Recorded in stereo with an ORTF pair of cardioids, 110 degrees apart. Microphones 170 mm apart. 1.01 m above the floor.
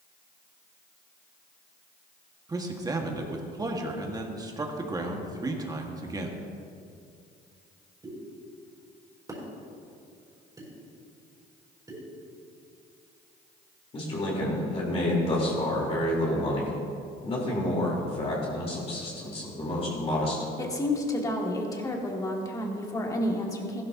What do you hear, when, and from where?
2.5 s a man speaking: 20° right, 1.6 m
8.0 s a pop: 20° right, 4.5 m
13.9 s a man speaking: 35° left, 3.5 m
20.6 s a woman speaking: 20° left, 2 m